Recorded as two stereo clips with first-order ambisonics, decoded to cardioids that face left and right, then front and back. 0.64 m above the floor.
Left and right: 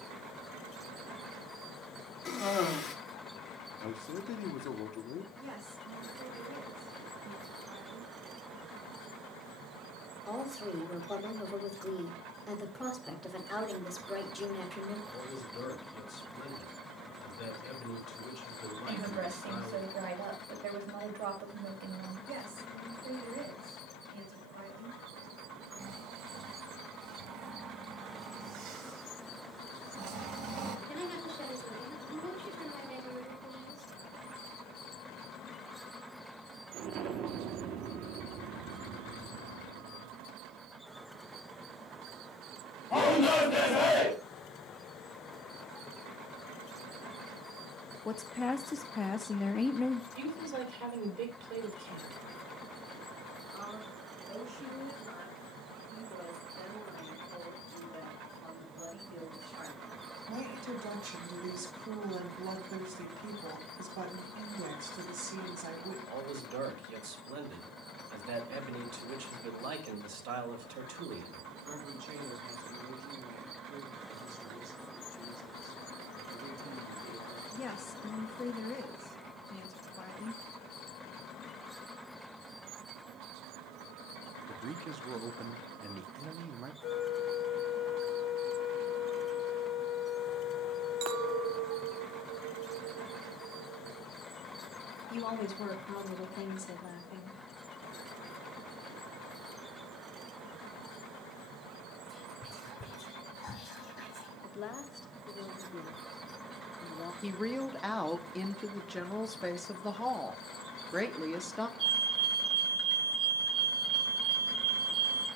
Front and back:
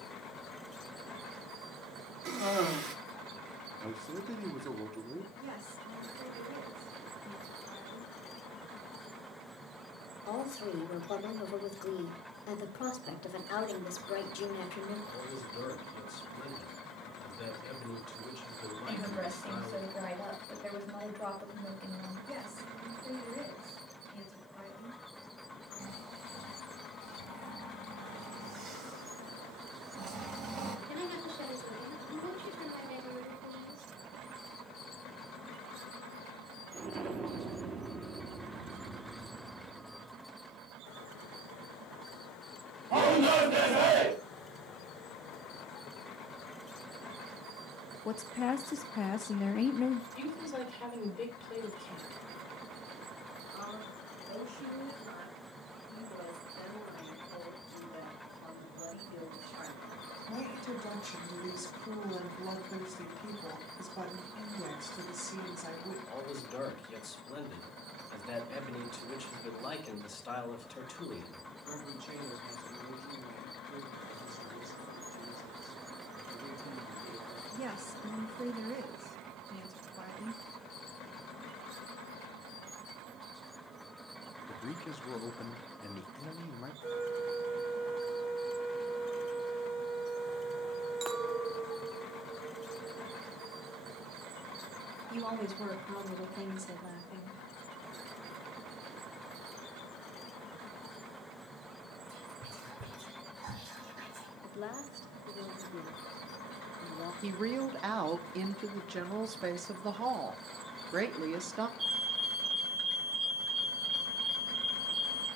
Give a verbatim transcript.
I said that he was a waterway. Yes, I'm afraid it is. All three were bubbling over with glee at the prospect of an outing this bright June afternoon. It was dark yet splendid, as that ebony to which he could liken and her breast seemed so dried up that there was not a drop of milk in them. Yes, I'm afraid it is, he answered quietly. Can I have the chaise away? And won't you turn my bed over, please? What's past is past, and there ain't no... Youth is like having a big plate of cake. Um, though she knew it not, he was then lying cold in death on the bloody field of Shiloh. My introduction to these cruel and bloodthirsty people is but an index to the scenes I witnessed. All was dark, yet splendid, as that ebony to which has been likened the style of Tertullian. Reverend Chambers has originally appeared as a risk of Jesus. Yes, I'm afraid there is, he answered quietly. The breaches were open, and the enemy might... You always were a proud little thing, said laughing. At last, the door was moved. He reeled out into the general space of the hall, greatly astonished.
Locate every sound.
2.2 s a cough: 145° left, 1.9 m
3.7 s a man speaking: 100° left, 0.9 m
5.3 s a woman speaking: 150° right, 4 m
10.3 s a woman speaking: 5° right, 1.5 m
15.1 s a man speaking: 40° left, 2 m
18.9 s a woman speaking: 90° right, 2.5 m
22.2 s a woman speaking: 85° right, 5 m
25.8 s snoring: 130° right, 1.2 m
30.9 s a woman speaking: 170° right, 5.5 m
36.7 s an explosion: 120° right, 0.9 m
42.9 s a shout: 165° left, 5.5 m
48.0 s a woman speaking: 30° left, 0.5 m
50.1 s a woman speaking: 70° right, 3 m
53.5 s a woman speaking: 155° right, 7 m
60.3 s a woman speaking: 105° right, 3.5 m
66.1 s a man speaking: 80° right, 2.5 m
71.7 s a woman speaking: 120° right, 2 m
77.5 s a woman speaking: 150° left, 1.0 m
84.5 s a man speaking: 55° right, 0.6 m
86.8 s a flute: 110° left, 0.9 m
91.0 s a clink: 110° right, 0.6 m
95.1 s a woman speaking: 115° left, 1.6 m
102.1 s whispering: 155° left, 4 m
104.4 s a woman speaking: 40° left, 1.0 m
107.2 s a woman speaking: 175° left, 0.6 m
111.8 s a fire alarm: 140° right, 5.5 m